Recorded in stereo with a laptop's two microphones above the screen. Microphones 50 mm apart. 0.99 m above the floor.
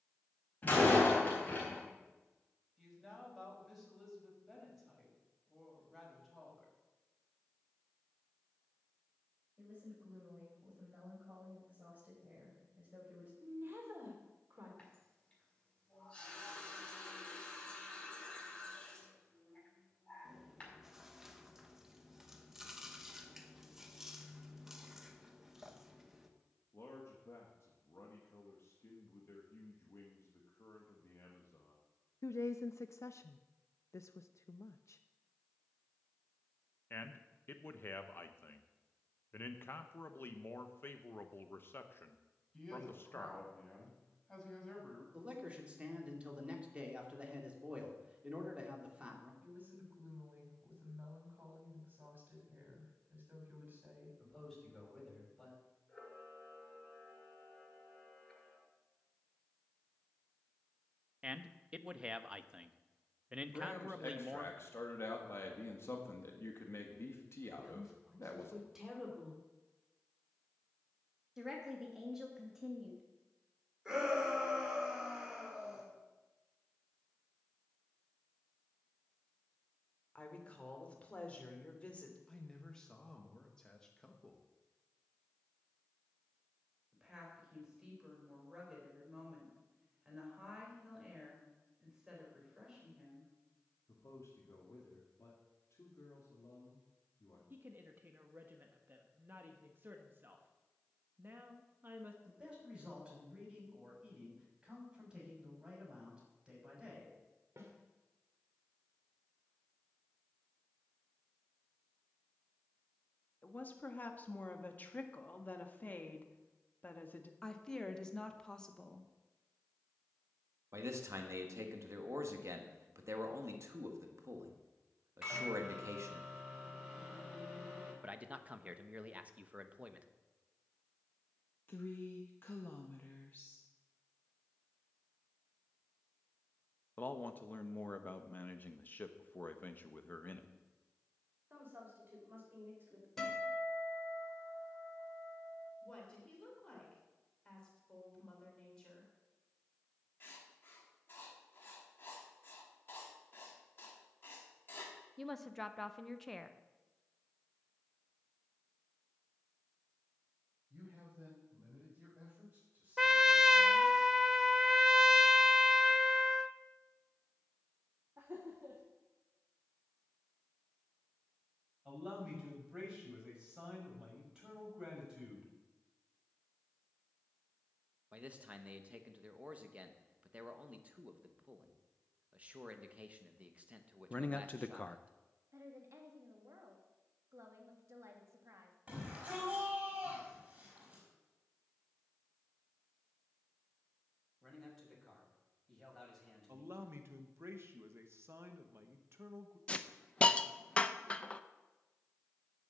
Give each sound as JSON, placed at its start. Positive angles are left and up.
{"t": 0.6, "sound": "a door slam", "side_deg": 35, "distance_m": 3.5}
{"t": 2.8, "sound": "a woman speaking", "side_deg": 0, "distance_m": 6.0}
{"t": 9.6, "sound": "a woman speaking", "side_deg": -35, "distance_m": 5.0}
{"t": 13.4, "sound": "a woman speaking", "side_deg": -50, "distance_m": 3.0}
{"t": 14.8, "sound": "a running tap", "side_deg": 20, "distance_m": 5.5}
{"t": 20.2, "sound": "chewing", "side_deg": -10, "distance_m": 0.9}
{"t": 26.7, "sound": "a man speaking", "side_deg": 65, "distance_m": 1.5}
{"t": 32.2, "sound": "a woman speaking", "side_deg": 75, "distance_m": 0.5}
{"t": 36.9, "sound": "a man speaking", "side_deg": 50, "distance_m": 0.9}
{"t": 42.5, "sound": "a man speaking", "side_deg": 5, "distance_m": 5.5}
{"t": 45.1, "sound": "a man speaking", "side_deg": -25, "distance_m": 2.5}
{"t": 49.4, "sound": "a woman speaking", "side_deg": -40, "distance_m": 6.5}
{"t": 54.2, "sound": "a man speaking", "side_deg": 10, "distance_m": 6.5}
{"t": 55.9, "sound": "a camera shutter", "side_deg": 15, "distance_m": 7.0}
{"t": 61.2, "sound": "a man speaking", "side_deg": -20, "distance_m": 0.9}
{"t": 63.5, "sound": "a man speaking", "side_deg": 60, "distance_m": 1.6}
{"t": 67.5, "sound": "a man speaking", "side_deg": -10, "distance_m": 2.5}
{"t": 71.4, "sound": "a woman speaking", "side_deg": -10, "distance_m": 2.0}
{"t": 73.8, "sound": "a shout", "side_deg": -10, "distance_m": 3.5}
{"t": 80.2, "sound": "a woman speaking", "side_deg": 25, "distance_m": 3.0}
{"t": 82.3, "sound": "a man speaking", "side_deg": 15, "distance_m": 0.8}
{"t": 86.9, "sound": "a woman speaking", "side_deg": -10, "distance_m": 4.0}
{"t": 93.9, "sound": "a man speaking", "side_deg": 75, "distance_m": 2.5}
{"t": 97.5, "sound": "a woman speaking", "side_deg": -45, "distance_m": 1.4}
{"t": 102.2, "sound": "a man speaking", "side_deg": -20, "distance_m": 6.0}
{"t": 107.6, "sound": "a snare drum", "side_deg": -65, "distance_m": 2.0}
{"t": 113.4, "sound": "a woman speaking", "side_deg": 35, "distance_m": 1.6}
{"t": 117.4, "sound": "a woman speaking", "side_deg": 15, "distance_m": 1.0}
{"t": 120.7, "sound": "a man speaking", "side_deg": -70, "distance_m": 1.5}
{"t": 125.2, "sound": "a microwave", "side_deg": -10, "distance_m": 5.0}
{"t": 128.0, "sound": "a man speaking", "side_deg": -30, "distance_m": 1.0}
{"t": 131.7, "sound": "a woman speaking", "side_deg": 40, "distance_m": 1.1}
{"t": 137.0, "sound": "a man speaking", "side_deg": 40, "distance_m": 1.1}
{"t": 141.5, "sound": "a woman speaking", "side_deg": -45, "distance_m": 5.0}
{"t": 143.2, "sound": "a guitar", "side_deg": 10, "distance_m": 5.0}
{"t": 145.8, "sound": "a woman speaking", "side_deg": 20, "distance_m": 3.0}
{"t": 150.2, "sound": "writing", "side_deg": 45, "distance_m": 1.8}
{"t": 155.2, "sound": "a woman speaking", "side_deg": 5, "distance_m": 0.5}
{"t": 160.7, "sound": "a man speaking", "side_deg": -35, "distance_m": 4.5}
{"t": 163.0, "sound": "a trumpet", "side_deg": -10, "distance_m": 0.7}
{"t": 168.2, "sound": "laughter", "side_deg": -45, "distance_m": 1.7}
{"t": 171.8, "sound": "a man speaking", "side_deg": -20, "distance_m": 6.0}
{"t": 178.1, "sound": "a man speaking", "side_deg": -25, "distance_m": 0.9}
{"t": 184.1, "sound": "a man speaking", "side_deg": 30, "distance_m": 0.5}
{"t": 185.5, "sound": "a woman speaking", "side_deg": -70, "distance_m": 1.7}
{"t": 188.9, "sound": "a shout", "side_deg": -25, "distance_m": 4.5}
{"t": 194.4, "sound": "a man speaking", "side_deg": 0, "distance_m": 6.0}
{"t": 196.5, "sound": "a man speaking", "side_deg": -55, "distance_m": 1.1}
{"t": 199.7, "sound": "a hiss", "side_deg": 25, "distance_m": 0.7}